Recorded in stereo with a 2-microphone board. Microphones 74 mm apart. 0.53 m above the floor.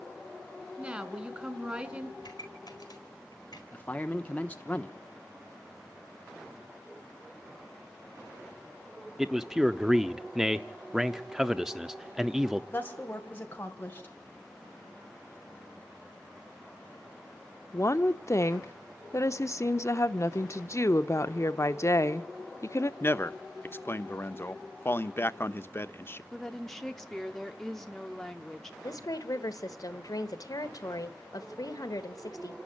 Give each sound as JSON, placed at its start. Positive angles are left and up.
{"t": 0.8, "sound": "a woman speaking", "side_deg": -20, "distance_m": 2.5}
{"t": 2.2, "sound": "a pop", "side_deg": 60, "distance_m": 4.0}
{"t": 3.7, "sound": "a man speaking", "side_deg": 20, "distance_m": 1.0}
{"t": 9.2, "sound": "a man speaking", "side_deg": -5, "distance_m": 0.6}
{"t": 12.7, "sound": "a woman speaking", "side_deg": 30, "distance_m": 3.0}
{"t": 17.7, "sound": "a woman speaking", "side_deg": 45, "distance_m": 0.8}
{"t": 23.0, "sound": "a man speaking", "side_deg": 30, "distance_m": 0.9}
{"t": 26.3, "sound": "a woman speaking", "side_deg": 5, "distance_m": 1.3}
{"t": 28.8, "sound": "a woman speaking", "side_deg": 60, "distance_m": 1.5}